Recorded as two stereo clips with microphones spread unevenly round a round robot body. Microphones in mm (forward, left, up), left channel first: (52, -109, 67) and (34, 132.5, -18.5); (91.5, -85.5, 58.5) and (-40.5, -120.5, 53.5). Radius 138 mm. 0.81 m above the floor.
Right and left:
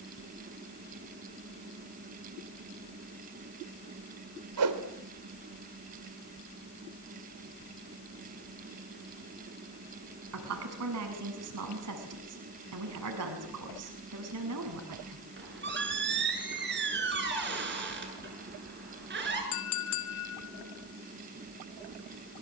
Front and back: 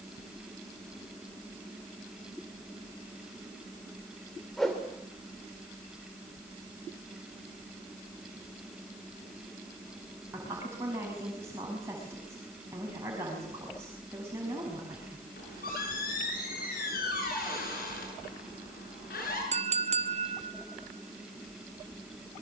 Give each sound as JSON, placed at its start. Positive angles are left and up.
{"t": 4.6, "sound": "a whoosh", "azimuth_deg": 105, "distance_m": 2.5}
{"t": 10.3, "sound": "a woman speaking", "azimuth_deg": 115, "distance_m": 7.0}
{"t": 15.4, "sound": "a squeak", "azimuth_deg": 50, "distance_m": 7.0}
{"t": 19.5, "sound": "a clink", "azimuth_deg": -130, "distance_m": 1.6}